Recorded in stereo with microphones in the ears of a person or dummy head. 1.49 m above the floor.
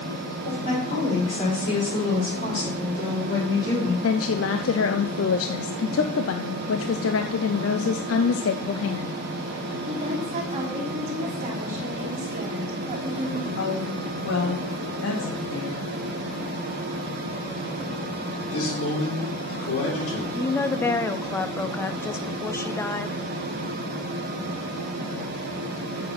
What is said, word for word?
Of my colleagues, I see as little as possible, though what are you doing? Then she laughed at her own foolishness and took the button, which was directed in Rose's unmistakable hand. He then stepped away from the establishment and scanned. Oh, well, that's unfair. This moment, question. You know the burial club broke up just before she died?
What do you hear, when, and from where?
0.5 s a woman speaking: 55° left (ahead or behind), 6 m; by 3.9 s 25° left (ahead or behind), 4 m
4.0 s a woman speaking: 65° left (ahead or behind), 0.6 m
9.9 s a woman speaking: 30° right (ahead or behind), 2 m
13.6 s a woman speaking: 80° left, 2 m
18.4 s a man speaking: 80° left, 4.5 m
20.4 s a woman speaking: 10° left (ahead or behind), 0.6 m